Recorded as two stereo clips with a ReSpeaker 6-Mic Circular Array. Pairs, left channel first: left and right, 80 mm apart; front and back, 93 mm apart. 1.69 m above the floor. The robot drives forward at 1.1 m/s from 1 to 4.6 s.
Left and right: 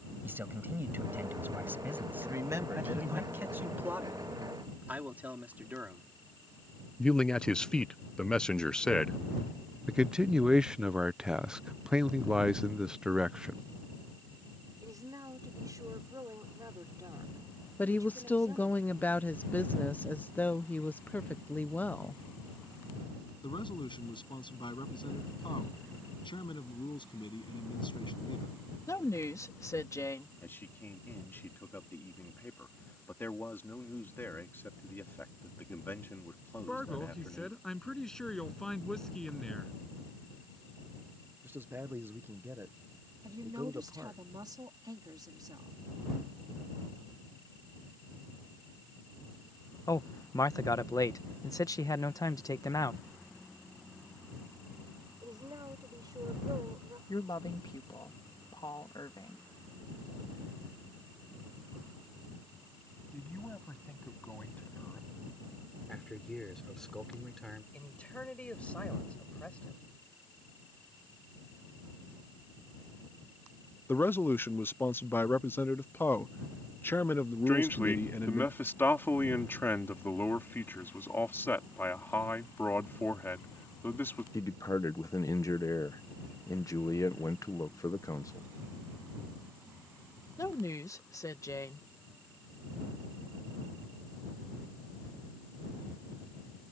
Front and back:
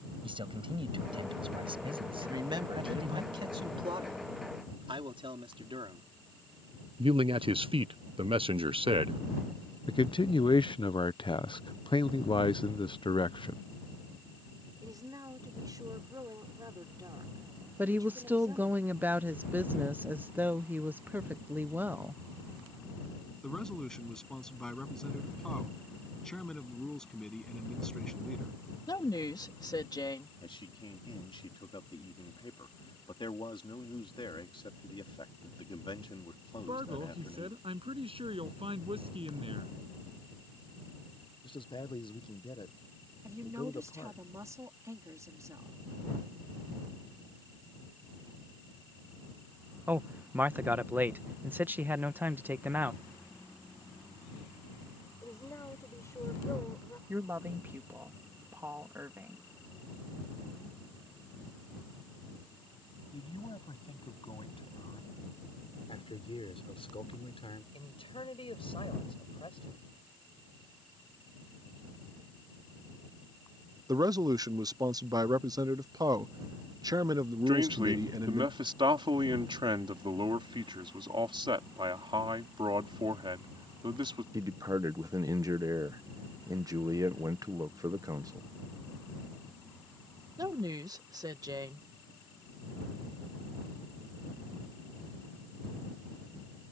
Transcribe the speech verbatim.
He still continued to attend to his wife's business. Remember that if I catch you plotting, I will tell Mister Durham. Kneeling at his feet, the messenger said, "The continuation of our task plainly lies in this direction." It is now, to be sure, growing rather dark. But he was still going about his business as though he was perfectly well. The resolution was sponsored by Representative Power, chairman of the Rules Committee and administration leader. "No news," said Jane. As she came in, she took up the evening paper, but there was no news there except to the effect that the convention would close Fargo, that afternoon. He said, "I'm pretty sure you'll find whiskey in there." Just as badly as we can get it. Have you we'll noticed how the muscle anchors himself? Oh, Martha got up late and said she had no time to take them out. It is now, to be sure, growing... Your loving pupil, Paul Irving. Did you ever think of going to Earth? After years of skulking retirement, an eternity of silence oppressed him. The resolution was sponsored by Representative Poe, chairman of the Rules Strangely, Committee and the Mephistophelian trend of the lower features was offset by a high, broad forehead, though this was... He departed with an injured air, and Juliet went to look for the council. "No news," said Jane.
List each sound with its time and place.
0.2 s a man speaking: 155° right; by 3.2 s 160° right
2.2 s a man speaking: 140° right; by 6.1 s 160° right
7.0 s a man speaking: 170° left
9.9 s a man speaking: 10° right
14.8 s a woman speaking: 135° right
17.8 s a woman speaking: 130° left
23.4 s a man speaking: 85° left
28.9 s a woman speaking: 40° left
30.4 s a man speaking: 25° left
36.7 s a man speaking: 170° left
41.4 s a man speaking: 30° right
43.2 s a woman speaking: 125° right
49.9 s a man speaking: 115° left
55.2 s a woman speaking: 55° right
57.1 s a woman speaking: 115° left
63.1 s a man speaking: 20° left
65.9 s a man speaking: 5° left
67.7 s a man speaking: 15° left
73.9 s a man speaking: 145° left
77.5 s a man speaking: 150° left
84.3 s a man speaking: 130° left
90.4 s a woman speaking: 135° left